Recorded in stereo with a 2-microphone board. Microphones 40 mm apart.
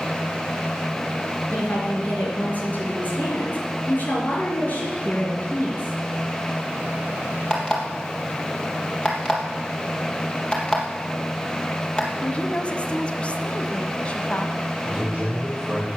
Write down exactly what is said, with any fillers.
But if I can get it once into these hands, you shall water your ship here in peace. And he knows it stands for slavery, she thought.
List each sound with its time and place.
1.5 s a woman speaking: 45° left (ahead or behind), 5 m
7.5 s an alarm clock: 20° left (ahead or behind), 3 m
12.2 s a woman speaking: 30° left (ahead or behind), 1.5 m
14.8 s a man speaking: 30° right (ahead or behind), 8.5 m